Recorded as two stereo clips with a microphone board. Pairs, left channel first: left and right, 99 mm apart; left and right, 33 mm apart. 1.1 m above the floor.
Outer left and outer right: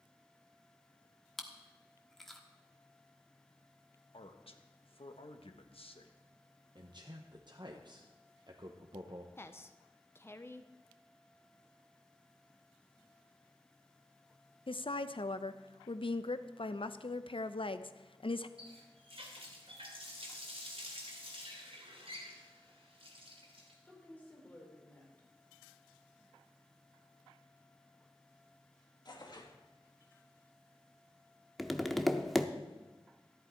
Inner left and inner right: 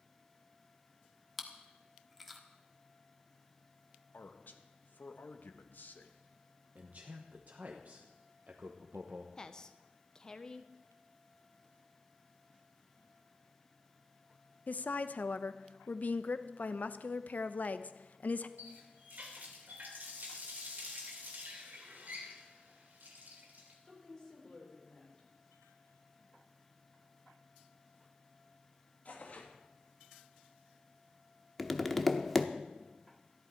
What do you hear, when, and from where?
1.4 s chewing: centre (ahead or behind), 1.3 m
4.1 s a man speaking: 70° left (ahead or behind), 1.2 m
6.8 s a man speaking: 50° right (ahead or behind), 1.0 m
9.4 s a woman speaking: 25° left (ahead or behind), 0.7 m
14.7 s a woman speaking: 60° left (ahead or behind), 0.6 m
18.6 s a running tap: 70° right (ahead or behind), 3 m
23.9 s a woman speaking: 15° left (ahead or behind), 3.5 m
29.1 s tearing paper: 45° left (ahead or behind), 1.5 m
31.6 s tapping: centre (ahead or behind), 0.7 m